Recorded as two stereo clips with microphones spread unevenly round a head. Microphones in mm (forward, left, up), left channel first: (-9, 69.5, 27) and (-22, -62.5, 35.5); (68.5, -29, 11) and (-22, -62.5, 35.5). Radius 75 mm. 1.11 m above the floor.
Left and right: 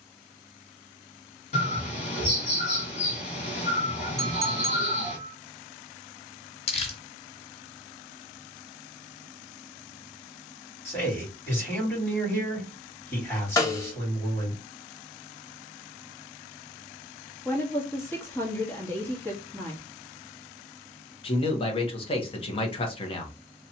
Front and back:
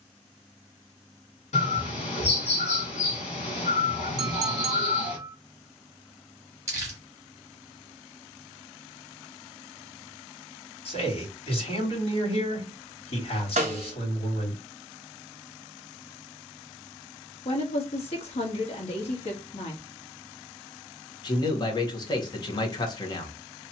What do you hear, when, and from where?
1.5 s a bird: 40° left, 1.5 m
4.2 s a clink: 150° right, 0.6 m
6.7 s crumpling: 130° left, 1.1 m
10.8 s a man speaking: 10° left, 2 m
13.6 s a snare drum: 150° left, 0.9 m
17.4 s a woman speaking: 10° left, 1.3 m
21.2 s a man speaking: 45° left, 1.0 m